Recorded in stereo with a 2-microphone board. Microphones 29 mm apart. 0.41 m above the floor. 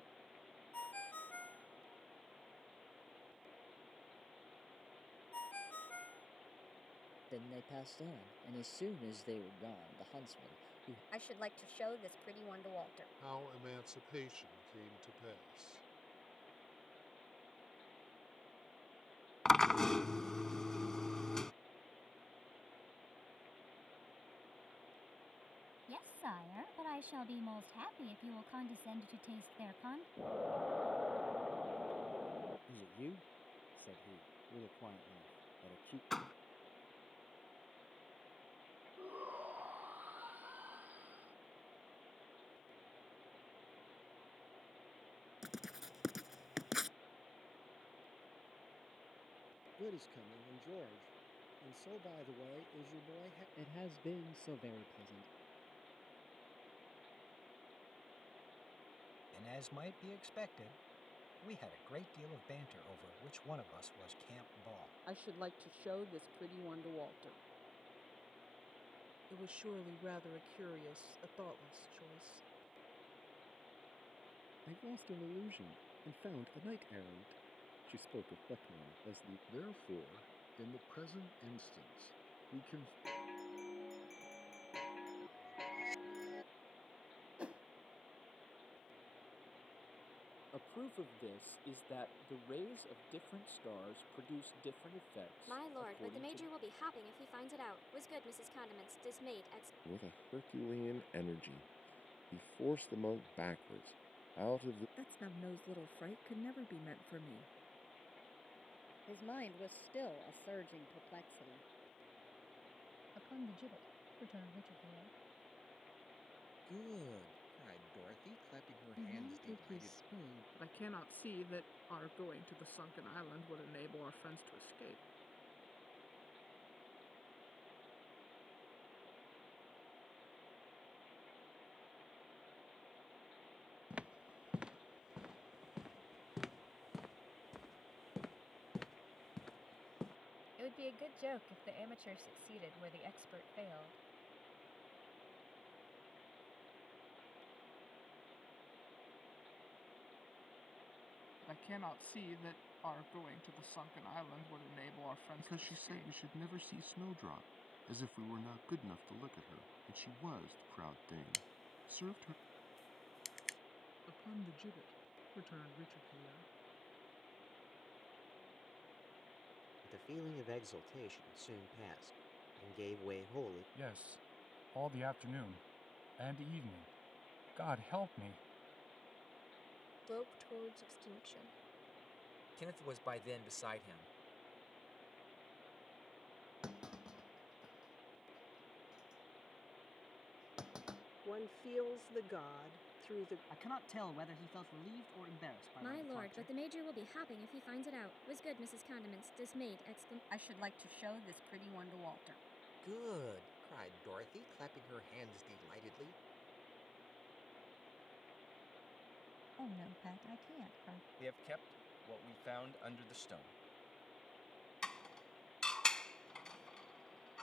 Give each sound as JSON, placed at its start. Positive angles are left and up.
{"t": 0.7, "sound": "a ringtone", "side_deg": 80}
{"t": 7.3, "sound": "a man speaking", "side_deg": 5}
{"t": 11.1, "sound": "a woman speaking", "side_deg": 50}
{"t": 13.2, "sound": "a man speaking", "side_deg": -25}
{"t": 19.4, "sound": "a drill", "side_deg": 15}
{"t": 25.9, "sound": "a woman speaking", "side_deg": -60}
{"t": 30.2, "sound": "an explosion", "side_deg": -10}
{"t": 32.7, "sound": "a man speaking", "side_deg": 80}
{"t": 36.1, "sound": "a door slam", "side_deg": 5}
{"t": 39.0, "sound": "a shout", "side_deg": -70}
{"t": 45.4, "sound": "writing", "side_deg": -10}
{"t": 49.8, "sound": "a man speaking", "side_deg": 0}
{"t": 53.6, "sound": "a man speaking", "side_deg": 35}
{"t": 59.3, "sound": "a man speaking", "side_deg": 30}
{"t": 65.1, "sound": "a woman speaking", "side_deg": -55}
{"t": 69.3, "sound": "a woman speaking", "side_deg": -45}
{"t": 74.7, "sound": "a man speaking", "side_deg": -80}
{"t": 79.5, "sound": "a man speaking", "side_deg": 50}
{"t": 83.0, "sound": "a chime", "side_deg": -10}
{"t": 87.4, "sound": "a whoosh", "side_deg": -45}
{"t": 90.5, "sound": "a man speaking", "side_deg": 80}
{"t": 95.5, "sound": "a woman speaking", "side_deg": 0}
{"t": 99.8, "sound": "a man speaking", "side_deg": 70}
{"t": 105.0, "sound": "a woman speaking", "side_deg": 65}
{"t": 109.1, "sound": "a woman speaking", "side_deg": 70}
{"t": 113.2, "sound": "a woman speaking", "side_deg": -30}
{"t": 116.7, "sound": "a man speaking", "side_deg": 15}
{"t": 119.0, "sound": "a woman speaking", "side_deg": 20}
{"t": 120.5, "sound": "a woman speaking", "side_deg": 75}
{"t": 133.9, "sound": "footsteps", "side_deg": -45}
{"t": 140.6, "sound": "a woman speaking", "side_deg": -50}
{"t": 151.4, "sound": "a woman speaking", "side_deg": 60}
{"t": 155.4, "sound": "a man speaking", "side_deg": -70}
{"t": 161.3, "sound": "a crack", "side_deg": 5}
{"t": 164.1, "sound": "a woman speaking", "side_deg": 15}
{"t": 169.8, "sound": "a man speaking", "side_deg": 5}
{"t": 173.8, "sound": "a man speaking", "side_deg": -50}
{"t": 180.1, "sound": "a woman speaking", "side_deg": 20}
{"t": 182.6, "sound": "a man speaking", "side_deg": 10}
{"t": 186.6, "sound": "a clunk", "side_deg": -25}
{"t": 191.2, "sound": "a woman speaking", "side_deg": 15}
{"t": 193.5, "sound": "a man speaking", "side_deg": 30}
{"t": 195.8, "sound": "a woman speaking", "side_deg": 5}
{"t": 200.3, "sound": "a woman speaking", "side_deg": -55}
{"t": 202.8, "sound": "a man speaking", "side_deg": -20}
{"t": 209.6, "sound": "a woman speaking", "side_deg": -20}
{"t": 211.2, "sound": "a man speaking", "side_deg": 10}
{"t": 214.8, "sound": "dishes clattering", "side_deg": 25}